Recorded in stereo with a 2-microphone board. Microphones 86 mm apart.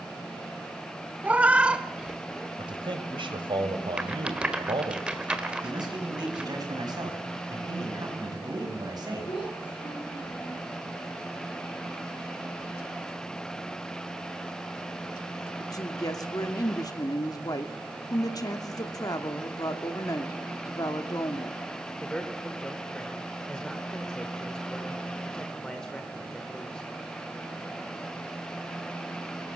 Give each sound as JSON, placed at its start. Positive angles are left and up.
{"t": 1.2, "sound": "a cat meowing", "side_deg": -15, "distance_m": 0.7}
{"t": 2.6, "sound": "a man speaking", "side_deg": -70, "distance_m": 2.5}
{"t": 4.0, "sound": "a rattle", "side_deg": -10, "distance_m": 1.7}
{"t": 5.6, "sound": "a man speaking", "side_deg": -50, "distance_m": 5.0}
{"t": 9.3, "sound": "a child speaking", "side_deg": 60, "distance_m": 5.5}
{"t": 15.6, "sound": "a woman speaking", "side_deg": 45, "distance_m": 1.1}
{"t": 22.0, "sound": "a man speaking", "side_deg": 10, "distance_m": 1.7}